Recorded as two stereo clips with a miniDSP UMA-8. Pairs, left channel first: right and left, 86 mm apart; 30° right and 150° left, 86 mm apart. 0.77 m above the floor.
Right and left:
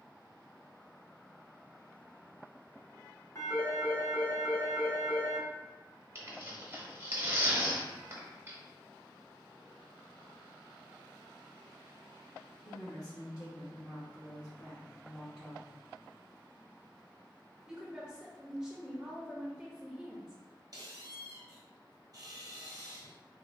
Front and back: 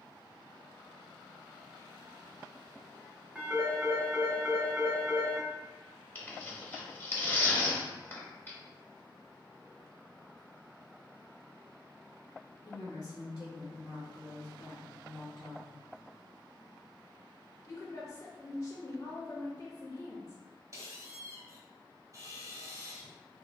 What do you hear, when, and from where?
3.4 s a phone ringing: 135° right, 0.8 m
6.2 s tearing paper: 35° left, 0.7 m
12.7 s a woman speaking: 65° right, 0.8 m
17.7 s a woman speaking: 15° left, 0.5 m
20.7 s a squeak: 115° left, 1.1 m